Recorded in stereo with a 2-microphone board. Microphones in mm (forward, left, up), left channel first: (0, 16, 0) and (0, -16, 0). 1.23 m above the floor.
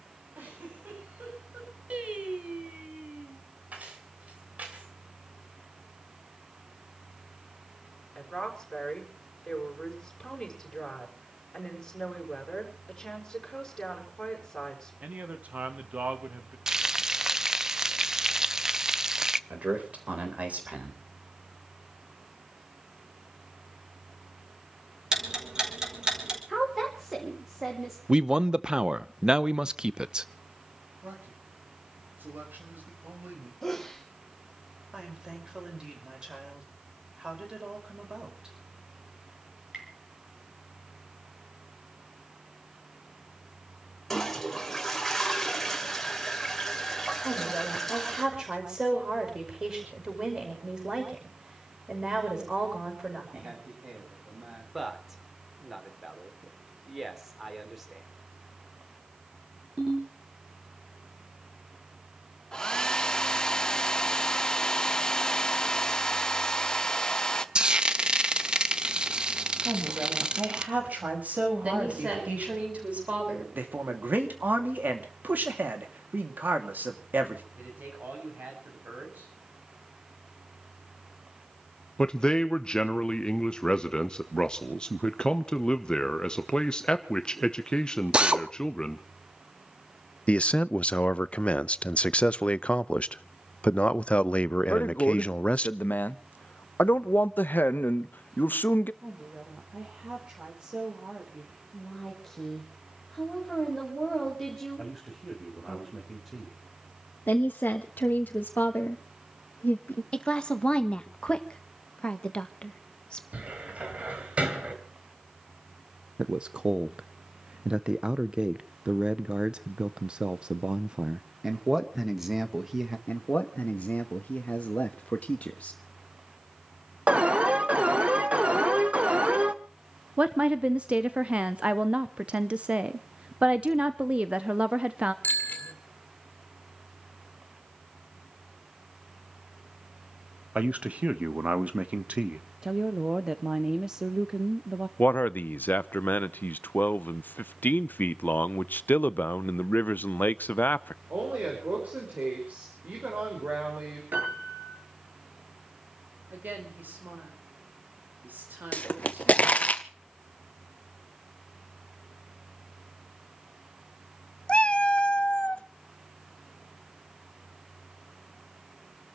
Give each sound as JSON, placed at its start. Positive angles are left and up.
{"t": 0.3, "sound": "a giggle", "side_deg": -85, "distance_m": 9.5}
{"t": 1.9, "sound": "singing", "side_deg": -45, "distance_m": 2.5}
{"t": 3.7, "sound": "keys jangling", "side_deg": -55, "distance_m": 3.5}
{"t": 8.2, "sound": "a woman speaking", "side_deg": 15, "distance_m": 6.0}
{"t": 15.0, "sound": "a man speaking", "side_deg": -50, "distance_m": 2.0}
{"t": 16.7, "sound": "frying", "side_deg": -20, "distance_m": 0.5}
{"t": 19.5, "sound": "a man speaking", "side_deg": -50, "distance_m": 4.0}
{"t": 25.1, "sound": "ticking", "side_deg": -20, "distance_m": 5.0}
{"t": 26.5, "sound": "a woman speaking", "side_deg": -5, "distance_m": 2.5}
{"t": 28.1, "sound": "a man speaking", "side_deg": -30, "distance_m": 0.6}
{"t": 31.0, "sound": "a man speaking", "side_deg": -90, "distance_m": 5.5}
{"t": 33.6, "sound": "a sneeze", "side_deg": 5, "distance_m": 2.5}
{"t": 34.9, "sound": "a woman speaking", "side_deg": -25, "distance_m": 5.5}
{"t": 39.7, "sound": "tapping", "side_deg": -20, "distance_m": 4.0}
{"t": 44.1, "sound": "a toilet flushing", "side_deg": 5, "distance_m": 4.0}
{"t": 47.2, "sound": "a woman speaking", "side_deg": -20, "distance_m": 6.0}
{"t": 53.3, "sound": "a man speaking", "side_deg": -35, "distance_m": 8.0}
{"t": 54.7, "sound": "a man speaking", "side_deg": -10, "distance_m": 3.0}
{"t": 59.8, "sound": "a ringtone", "side_deg": -40, "distance_m": 9.0}
{"t": 62.5, "sound": "a hair dryer", "side_deg": 20, "distance_m": 0.8}
{"t": 67.5, "sound": "frying", "side_deg": -30, "distance_m": 0.8}
{"t": 69.7, "sound": "a woman speaking", "side_deg": -55, "distance_m": 6.0}
{"t": 71.6, "sound": "a woman speaking", "side_deg": -40, "distance_m": 7.5}
{"t": 73.5, "sound": "a man speaking", "side_deg": -70, "distance_m": 2.5}
{"t": 77.6, "sound": "a man speaking", "side_deg": -85, "distance_m": 8.0}
{"t": 82.0, "sound": "a man speaking", "side_deg": 30, "distance_m": 1.0}
{"t": 88.1, "sound": "a drill", "side_deg": -35, "distance_m": 0.9}
{"t": 90.3, "sound": "a man speaking", "side_deg": 40, "distance_m": 0.6}
{"t": 94.7, "sound": "a man speaking", "side_deg": 75, "distance_m": 0.9}
{"t": 99.0, "sound": "a woman speaking", "side_deg": -35, "distance_m": 4.0}
{"t": 101.7, "sound": "a woman speaking", "side_deg": 10, "distance_m": 4.0}
{"t": 104.8, "sound": "a man speaking", "side_deg": -5, "distance_m": 4.5}
{"t": 107.3, "sound": "a woman speaking", "side_deg": 80, "distance_m": 1.3}
{"t": 110.1, "sound": "a woman speaking", "side_deg": 35, "distance_m": 1.4}
{"t": 113.3, "sound": "a cupboard door", "side_deg": -50, "distance_m": 2.5}
{"t": 116.2, "sound": "a man speaking", "side_deg": -30, "distance_m": 0.6}
{"t": 121.4, "sound": "a man speaking", "side_deg": -10, "distance_m": 1.4}
{"t": 123.1, "sound": "a man speaking", "side_deg": 45, "distance_m": 1.2}
{"t": 127.1, "sound": "an alarm", "side_deg": -40, "distance_m": 1.0}
{"t": 130.2, "sound": "a woman speaking", "side_deg": -40, "distance_m": 0.7}
{"t": 135.2, "sound": "a bicycle bell", "side_deg": 70, "distance_m": 2.5}
{"t": 140.6, "sound": "a man speaking", "side_deg": -50, "distance_m": 1.2}
{"t": 142.6, "sound": "a woman speaking", "side_deg": -20, "distance_m": 0.6}
{"t": 145.0, "sound": "a man speaking", "side_deg": 75, "distance_m": 0.6}
{"t": 151.1, "sound": "a woman speaking", "side_deg": -60, "distance_m": 5.5}
{"t": 154.1, "sound": "a piano", "side_deg": -75, "distance_m": 9.5}
{"t": 156.3, "sound": "a woman speaking", "side_deg": -80, "distance_m": 5.5}
{"t": 158.7, "sound": "a pop", "side_deg": 50, "distance_m": 1.1}
{"t": 164.5, "sound": "a cat meowing", "side_deg": 35, "distance_m": 0.6}